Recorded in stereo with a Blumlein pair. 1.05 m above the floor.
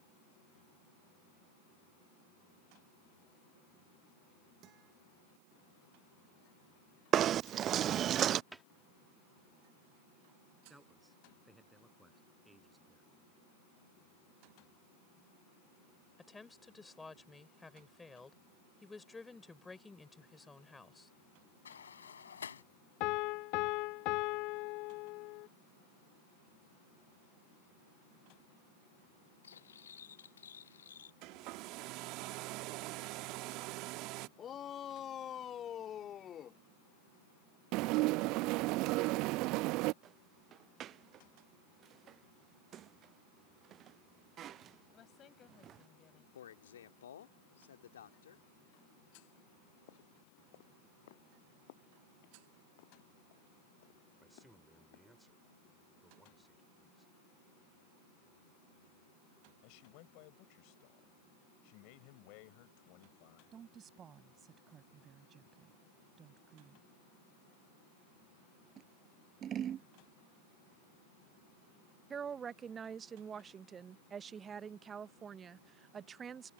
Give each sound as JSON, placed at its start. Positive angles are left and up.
{"t": 4.6, "sound": "a guitar", "azimuth_deg": -35}
{"t": 7.1, "sound": "knocking", "azimuth_deg": -30}
{"t": 8.5, "sound": "a cupboard door", "azimuth_deg": -5}
{"t": 10.7, "sound": "a man speaking", "azimuth_deg": -5}
{"t": 16.2, "sound": "a woman speaking", "azimuth_deg": 10}
{"t": 21.6, "sound": "a sliding door", "azimuth_deg": 70}
{"t": 23.0, "sound": "a piano", "azimuth_deg": 40}
{"t": 29.4, "sound": "cutlery clinking", "azimuth_deg": 65}
{"t": 31.2, "sound": "a hair dryer", "azimuth_deg": -40}
{"t": 34.4, "sound": "a shout", "azimuth_deg": 25}
{"t": 37.7, "sound": "dishes clattering", "azimuth_deg": -40}
{"t": 40.0, "sound": "footsteps", "azimuth_deg": -30}
{"t": 44.9, "sound": "a woman speaking", "azimuth_deg": 25}
{"t": 46.4, "sound": "a man speaking", "azimuth_deg": 65}
{"t": 49.5, "sound": "footsteps", "azimuth_deg": 50}
{"t": 54.2, "sound": "a man speaking", "azimuth_deg": 0}
{"t": 59.6, "sound": "a man speaking", "azimuth_deg": 45}
{"t": 63.5, "sound": "a woman speaking", "azimuth_deg": -25}
{"t": 68.8, "sound": "scissors", "azimuth_deg": -30}
{"t": 72.1, "sound": "a woman speaking", "azimuth_deg": -20}